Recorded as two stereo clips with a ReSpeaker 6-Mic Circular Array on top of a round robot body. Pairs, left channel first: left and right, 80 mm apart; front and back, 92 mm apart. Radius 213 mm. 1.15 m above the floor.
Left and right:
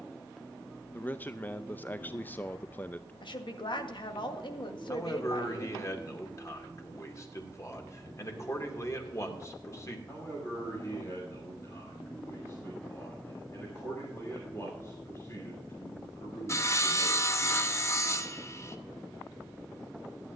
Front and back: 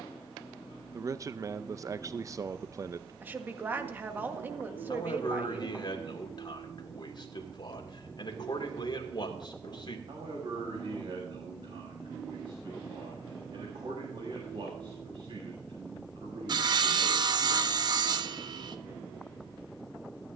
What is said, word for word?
The wretched man thus actually saw the planet. I should be glad to have all England surveyed by you. However, he had no time to waste in thought, and accordingly at once proceeded. However, he had no time to waste in thought, and accordingly at once proceeded to peruse the notes.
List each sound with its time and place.
0.9 s a man speaking: 145° left, 0.6 m
3.2 s a woman speaking: 110° left, 1.5 m
4.9 s a man speaking: 40° left, 2.5 m
10.1 s a man speaking: 155° left, 6.5 m
16.5 s sawing: 140° left, 1.1 m